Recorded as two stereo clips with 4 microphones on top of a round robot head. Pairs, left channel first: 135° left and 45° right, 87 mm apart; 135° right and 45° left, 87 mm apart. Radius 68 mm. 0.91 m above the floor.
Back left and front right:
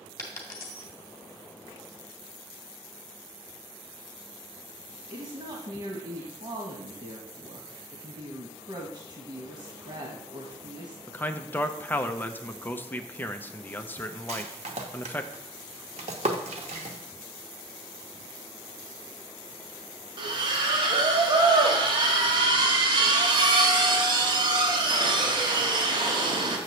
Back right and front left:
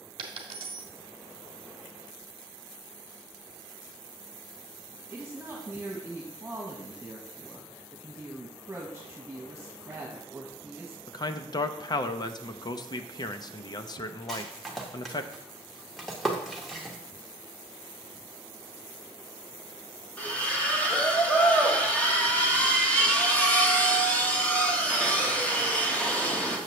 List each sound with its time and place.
0.2 s a dropped coin: 80° left, 1.1 m
5.1 s a woman speaking: 20° right, 1.4 m
11.1 s a man speaking: 160° right, 0.6 m
14.3 s a rattle: 45° right, 0.7 m
20.2 s a splash: 60° right, 1.3 m